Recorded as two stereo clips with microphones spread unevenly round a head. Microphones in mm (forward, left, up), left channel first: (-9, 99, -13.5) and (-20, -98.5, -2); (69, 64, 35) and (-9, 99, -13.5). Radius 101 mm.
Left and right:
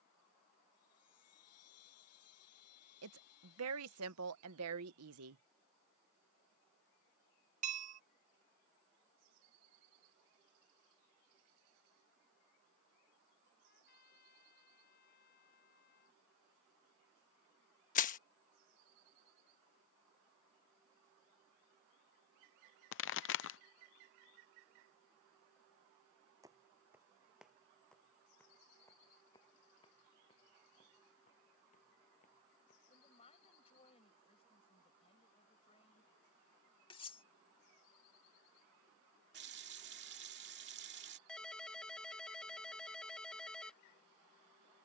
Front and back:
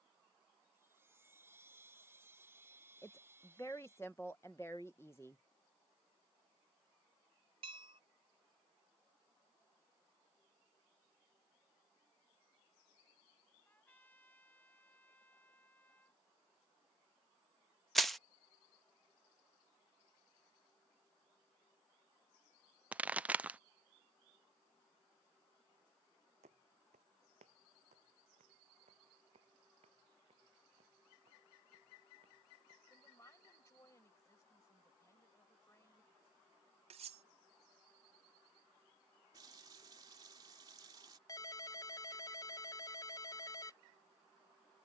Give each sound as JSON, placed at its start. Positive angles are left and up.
{"t": 0.7, "sound": "a chime", "azimuth_deg": 90}
{"t": 3.0, "sound": "a woman speaking", "azimuth_deg": -105}
{"t": 7.6, "sound": "a bell", "azimuth_deg": -135}
{"t": 13.7, "sound": "a trumpet", "azimuth_deg": 40}
{"t": 17.9, "sound": "crushing", "azimuth_deg": 40}
{"t": 22.9, "sound": "a pop", "azimuth_deg": 100}
{"t": 26.4, "sound": "footsteps", "azimuth_deg": -165}
{"t": 32.9, "sound": "a woman speaking", "azimuth_deg": 20}
{"t": 36.9, "sound": "cutlery clinking", "azimuth_deg": 150}
{"t": 39.3, "sound": "a running tap", "azimuth_deg": -130}
{"t": 41.3, "sound": "a ringtone", "azimuth_deg": 0}